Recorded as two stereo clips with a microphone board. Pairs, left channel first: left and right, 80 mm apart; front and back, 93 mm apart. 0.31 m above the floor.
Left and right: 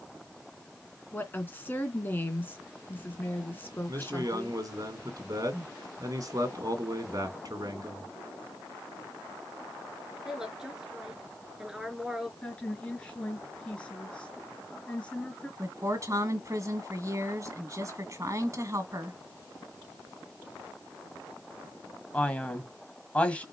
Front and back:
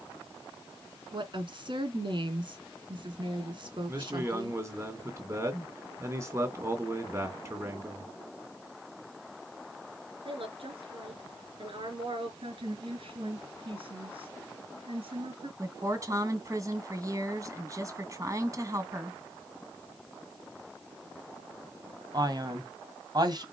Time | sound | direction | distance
1.1 | a woman speaking | 155° left | 3 m
3.9 | a man speaking | 125° right | 3 m
10.2 | a woman speaking | 170° right | 4 m
12.4 | a woman speaking | 170° left | 4.5 m
15.6 | a woman speaking | 130° right | 2.0 m
22.1 | a man speaking | 160° left | 2 m